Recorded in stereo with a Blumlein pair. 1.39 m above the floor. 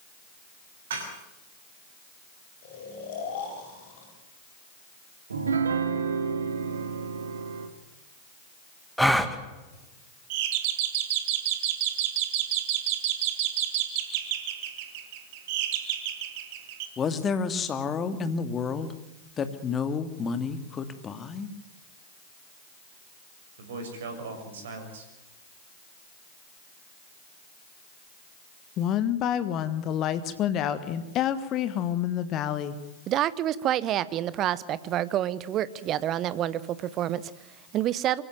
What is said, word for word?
Was there a sorrow in the world that no money could buy? The voice trailed off in silence. One by one, the lights went out in every home in the valley. The doctor was quite happy in the prospect of our going to work together on that wonderful performance, and we settled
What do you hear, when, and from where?
0.9 s dishes clattering: 60° right, 6 m
2.6 s snoring: 55° left, 9 m
5.3 s a piano: 70° right, 2 m
9.0 s a gasp: straight ahead, 2.0 m
10.3 s a doorbell: 50° right, 2 m
17.0 s a woman speaking: 20° left, 2.5 m
23.6 s a man speaking: 60° right, 6.5 m
28.8 s a woman speaking: 35° left, 1.5 m
33.1 s a woman speaking: 35° right, 1.1 m